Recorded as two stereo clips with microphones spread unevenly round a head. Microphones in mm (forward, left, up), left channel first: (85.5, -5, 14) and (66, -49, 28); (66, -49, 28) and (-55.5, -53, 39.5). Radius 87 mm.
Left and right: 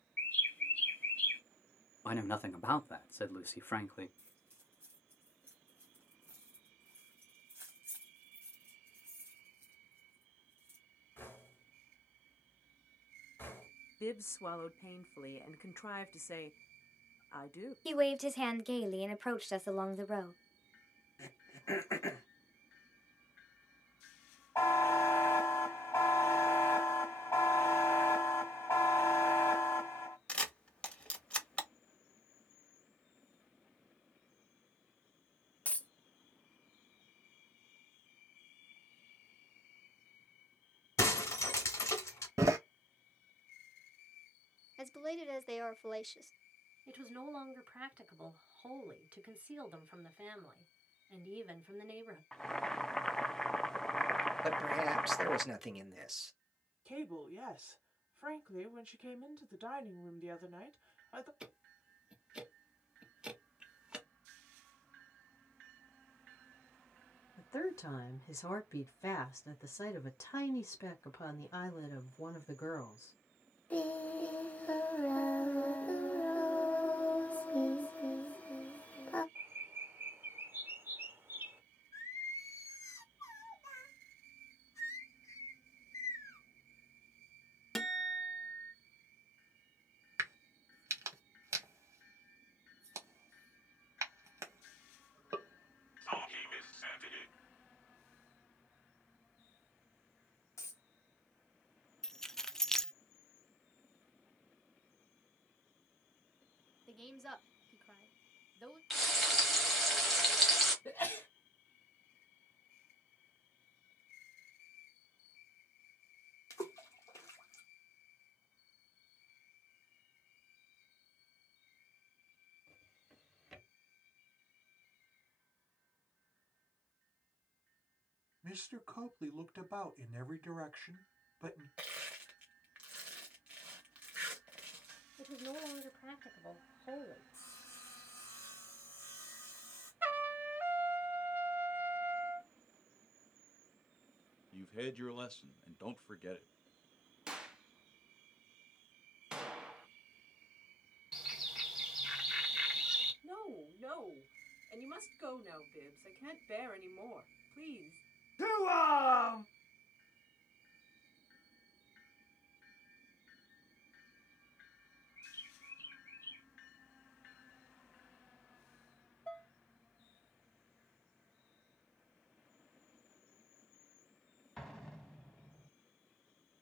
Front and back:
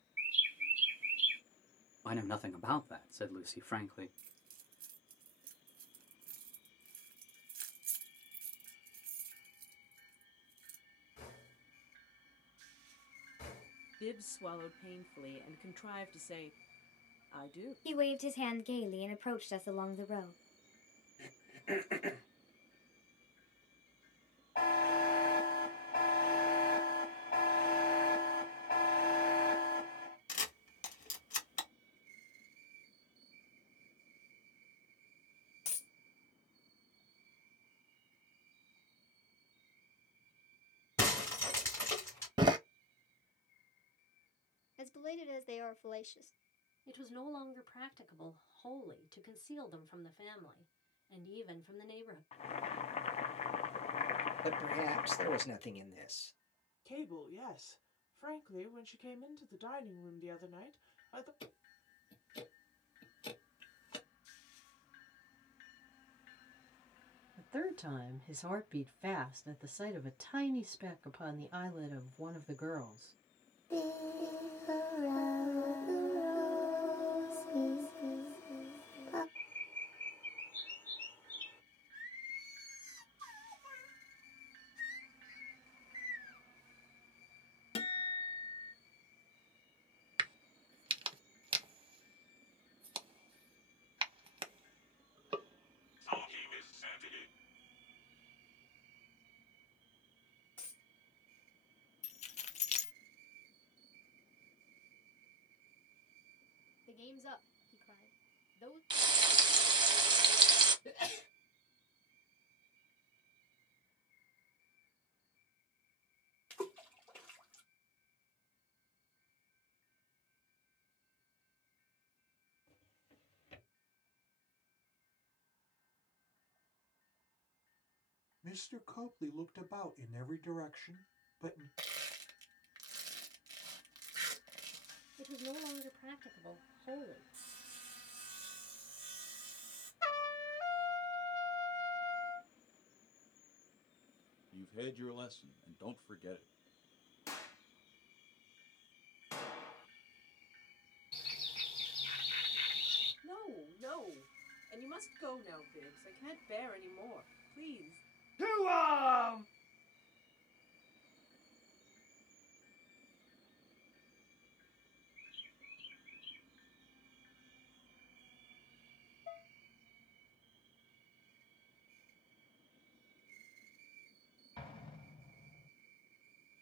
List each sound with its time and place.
0.2 s a bird: 105° left, 0.9 m
2.0 s a man speaking: 70° left, 0.6 m
4.2 s keys jangling: 170° left, 0.5 m
11.2 s knocking: 25° left, 1.6 m
14.0 s a woman speaking: 50° left, 0.6 m
17.9 s a woman speaking: 25° right, 0.9 m
21.2 s throat clearing: 55° left, 0.9 m
24.6 s a buzzer: 30° left, 1.8 m
30.3 s a camera shutter: straight ahead, 1.4 m
35.6 s a dropped coin: 5° right, 0.5 m
41.0 s breaking glass: 75° left, 1.3 m
42.4 s a door slam: 125° right, 0.8 m
44.8 s a woman speaking: 20° right, 0.6 m
46.9 s a woman speaking: 50° right, 1.7 m
52.3 s boiling: straight ahead, 0.5 m
54.4 s a man speaking: 25° right, 1.2 m
56.9 s a woman speaking: 30° right, 1.7 m
61.4 s ticking: 45° right, 1.4 m
67.4 s a woman speaking: 100° left, 1.0 m
73.7 s singing: 65° left, 0.6 m
79.3 s a bird: 65° right, 1.2 m
81.9 s singing: 70° left, 0.9 m
87.8 s a guitar: 5° right, 0.8 m
90.2 s a crack: 140° right, 0.8 m
96.0 s whispering: 15° left, 1.4 m
100.6 s a dropped coin: 85° left, 0.9 m
102.0 s keys jangling: 25° right, 0.6 m
106.9 s a woman speaking: 20° right, 1.2 m
108.9 s frying: 135° left, 0.8 m
110.8 s a sneeze: 25° left, 1.6 m
116.5 s a splash: 85° left, 1.0 m
122.7 s a drawer: 35° right, 1.7 m
128.4 s a man speaking: 50° right, 1.6 m
131.8 s crushing: 140° right, 0.8 m
135.2 s a woman speaking: 125° left, 0.8 m
137.3 s sawing: 125° left, 0.7 m
140.0 s a trumpet: 60° right, 0.7 m
144.5 s a man speaking: 25° left, 0.6 m
147.3 s a gunshot: 65° right, 0.7 m
151.1 s a bird: 40° right, 1.8 m
153.2 s a woman speaking: 50° right, 1.6 m
158.4 s a shout: 85° left, 0.5 m
165.2 s a bird: 55° left, 1.1 m
169.3 s dishes clattering: 5° right, 0.7 m
174.6 s an explosion: 35° right, 1.2 m